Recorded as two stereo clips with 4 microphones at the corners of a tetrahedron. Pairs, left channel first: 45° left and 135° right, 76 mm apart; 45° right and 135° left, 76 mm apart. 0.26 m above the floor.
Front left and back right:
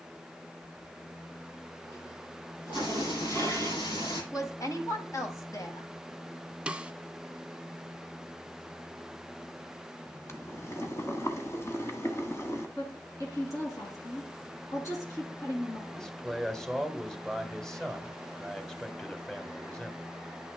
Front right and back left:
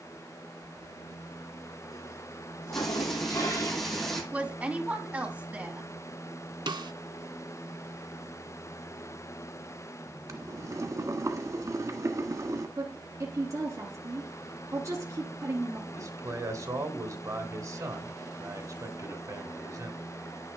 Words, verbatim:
Was anyone else there? But if he does ask me, I'll just keep putting him off. This play I saw was by his son, and I expected a family resemblance.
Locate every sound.
0.6 s a toilet flushing: 5° right, 7 m
2.7 s frying: 40° left, 7.5 m
4.3 s a woman speaking: 70° left, 1.9 m
6.7 s a snare drum: 150° left, 0.6 m
10.3 s boiling: 95° left, 1.4 m
12.8 s a woman speaking: 90° left, 3 m
15.9 s a man speaking: 125° left, 1.8 m